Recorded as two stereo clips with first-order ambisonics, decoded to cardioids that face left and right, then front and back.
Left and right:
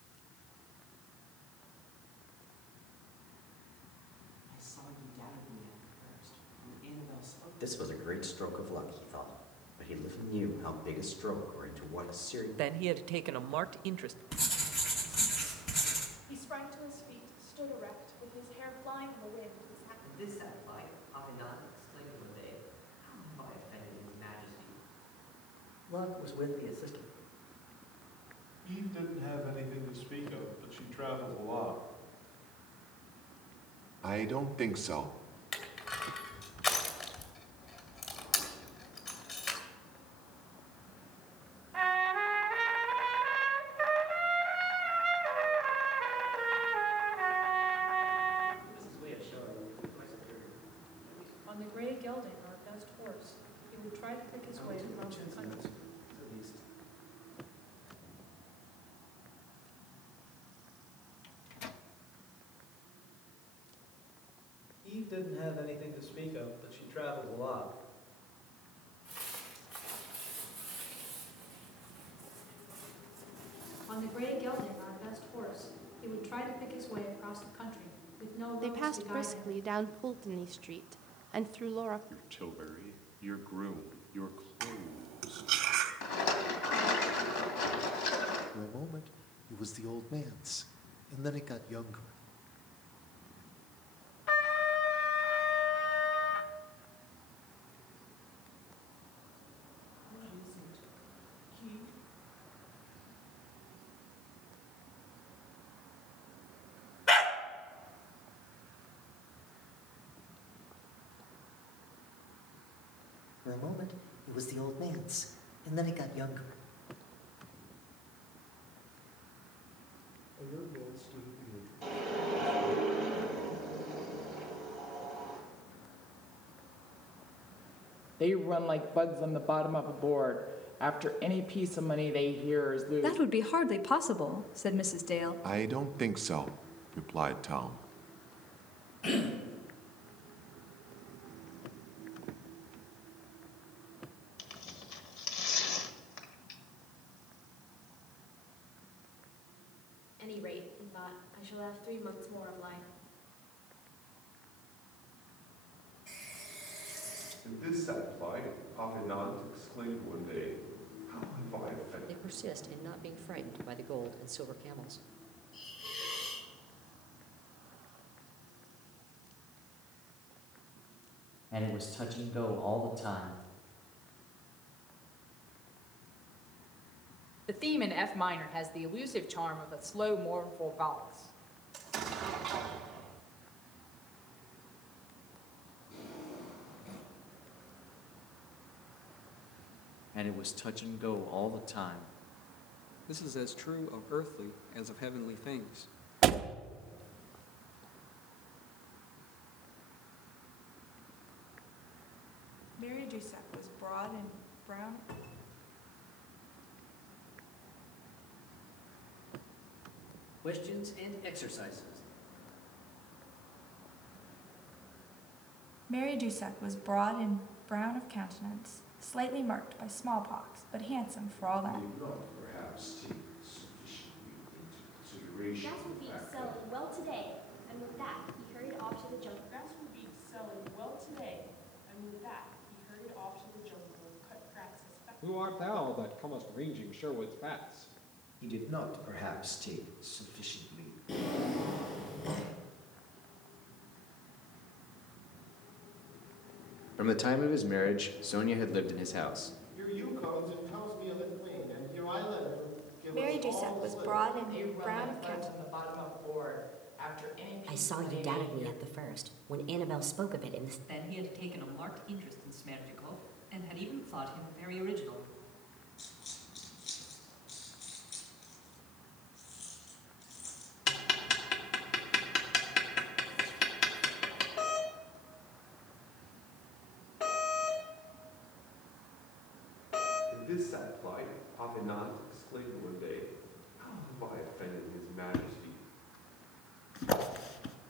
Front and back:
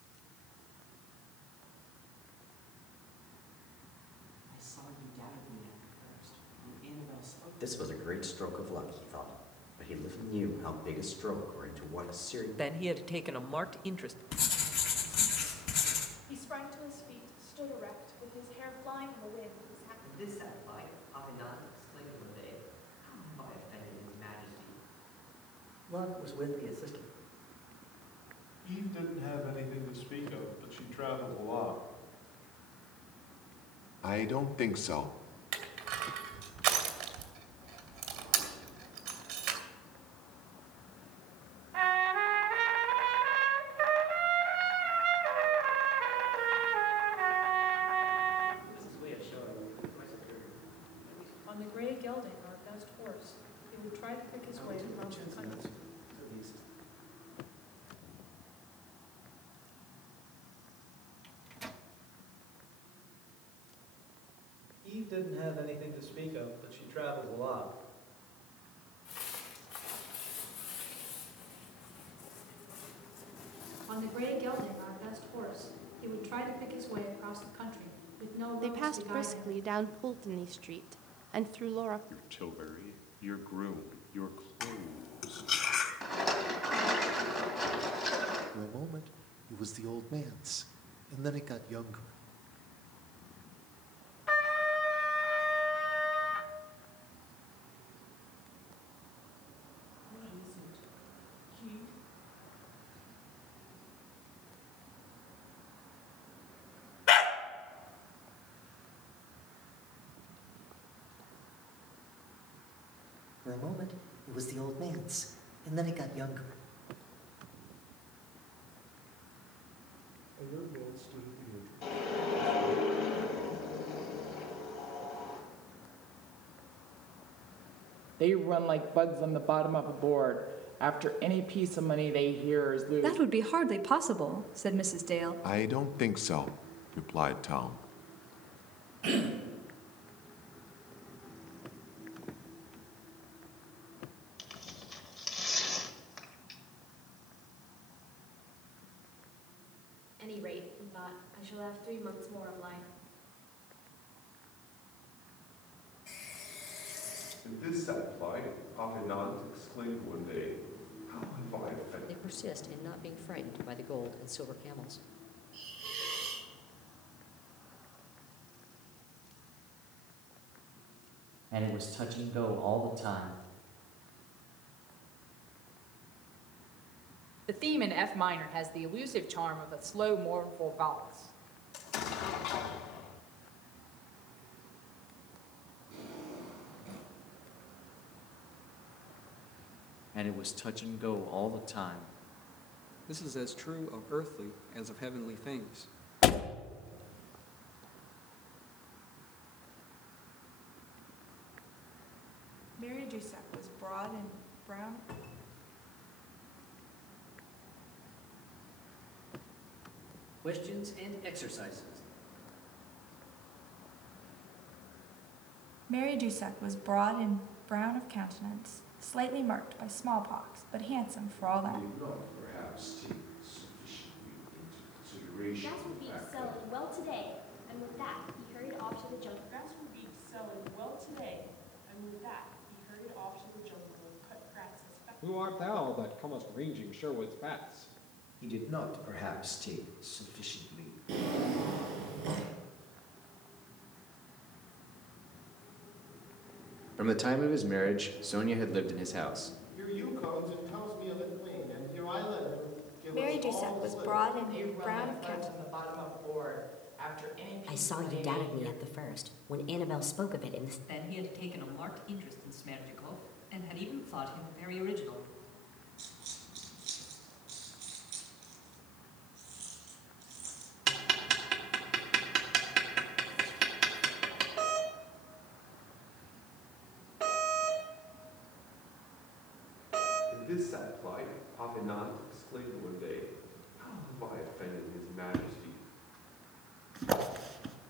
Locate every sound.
4.5 s a woman speaking: 105° left, 7.5 m; by 7.5 s 100° left, 6 m
7.6 s a man speaking: 60° left, 3 m
12.6 s a man speaking: 90° right, 0.6 m
14.3 s writing: 25° left, 2 m
16.3 s a woman speaking: 60° left, 4 m
20.0 s a man speaking: 60° left, 5.5 m
25.9 s a man speaking: 90° left, 2.5 m
28.6 s a man speaking: 20° left, 4 m
34.0 s a man speaking: 15° right, 1.2 m
35.5 s crushing: 145° left, 2.5 m
41.7 s a trumpet: 165° right, 0.9 m
48.6 s a man speaking: straight ahead, 3 m
51.5 s a woman speaking: 10° left, 4 m
54.6 s a man speaking: 130° left, 6.5 m
61.2 s a microwave: 100° left, 0.8 m
64.8 s a man speaking: 135° left, 4 m
69.0 s footsteps: 25° left, 5 m; by 74.9 s 25° right, 2.5 m
73.9 s a woman speaking: 155° left, 2.5 m
78.6 s a woman speaking: 145° right, 0.5 m
82.1 s a man speaking: 5° right, 1.0 m
84.6 s cutlery clinking: 55° right, 1.2 m
86.0 s a rattle: 85° left, 2.5 m
88.5 s a man speaking: 150° left, 0.6 m
94.3 s a trumpet: 70° left, 1.2 m
100.1 s a woman speaking: 70° left, 4.5 m
107.1 s a dog barking: 25° left, 1.3 m
113.5 s a man speaking: 100° left, 1.7 m
120.4 s a man speaking: 160° left, 3 m
121.8 s a whoosh: 20° left, 5 m
128.2 s a woman speaking: 160° left, 0.6 m
133.0 s a woman speaking: 130° left, 0.6 m
135.4 s a man speaking: 25° right, 0.5 m
139.0 s throat clearing: 140° left, 4 m
144.4 s tearing paper: 75° left, 1.2 m
150.2 s a woman speaking: 95° left, 3 m
156.1 s a running tap: 30° left, 4 m
157.4 s a man speaking: 15° left, 4 m
162.1 s a man speaking: 50° right, 0.9 m
165.5 s a hiss: 135° left, 6 m
171.5 s a man speaking: 160° left, 1.6 m
177.5 s a woman speaking: 170° left, 1.0 m
181.7 s an explosion: 25° right, 1.3 m
185.9 s a drawer: 145° left, 7 m
190.1 s a man speaking: 55° left, 0.7 m
193.1 s a man speaking: 85° left, 0.6 m
196.2 s a door slam: 40° right, 0.7 m
202.8 s a woman speaking: 85° left, 1.5 m
205.1 s a cupboard door: 65° left, 2 m
210.4 s a man speaking: 100° left, 2 m
215.9 s a woman speaking: straight behind, 1.2 m
221.6 s a man speaking: 105° left, 8 m
225.6 s a woman speaking: 5° left, 2.5 m
229.5 s a woman speaking: 140° left, 5.5 m
235.2 s a man speaking: 40° left, 0.9 m
238.4 s a man speaking: 50° left, 3.5 m
241.1 s a drawer: 150° left, 5.5 m
247.0 s a man speaking: 95° left, 1.2 m
249.8 s a man speaking: 60° left, 5.5 m
253.1 s a woman speaking: 20° right, 2 m
254.5 s a woman speaking: 90° left, 6.5 m
257.7 s a woman speaking: 45° right, 1.1 m
260.9 s a man speaking: 15° left, 4.5 m
266.0 s a dropped coin: 150° left, 7 m
270.9 s ticking: 125° left, 1.8 m
274.6 s a doorbell: 135° left, 3 m
280.3 s a man speaking: 70° left, 2.5 m
285.3 s a thud: 110° left, 1.3 m